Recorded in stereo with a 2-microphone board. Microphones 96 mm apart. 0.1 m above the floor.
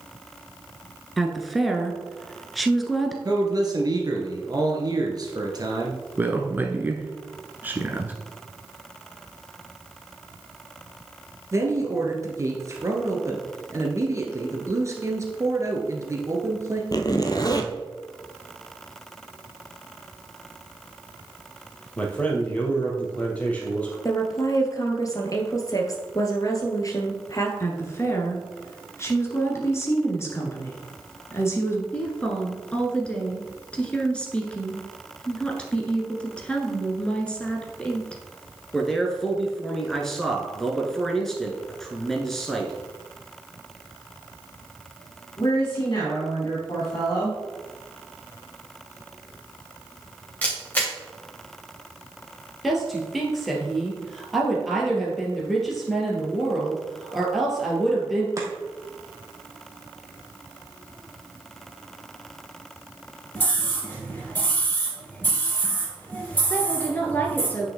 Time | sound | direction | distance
1.2 | a woman speaking | centre (ahead or behind) | 1.2 m
3.2 | a man speaking | 45° right (ahead or behind) | 1.9 m
6.2 | a man speaking | 20° right (ahead or behind) | 1.2 m
11.5 | a woman speaking | 30° right (ahead or behind) | 1.9 m
16.9 | a zipper | 45° left (ahead or behind) | 0.9 m
22.0 | a man speaking | 15° left (ahead or behind) | 3 m
24.1 | a woman speaking | 35° left (ahead or behind) | 1.7 m
27.6 | a woman speaking | 30° left (ahead or behind) | 1.8 m
31.9 | a woman speaking | 10° left (ahead or behind) | 1.4 m
38.7 | a man speaking | 5° left (ahead or behind) | 1.6 m
45.4 | a woman speaking | 60° left (ahead or behind) | 4 m
50.4 | a camera shutter | 15° left (ahead or behind) | 3 m
52.6 | a woman speaking | centre (ahead or behind) | 3 m
58.4 | chopping | 35° right (ahead or behind) | 1.8 m
63.4 | a scream | 20° left (ahead or behind) | 4 m
66.5 | a woman speaking | 15° left (ahead or behind) | 2 m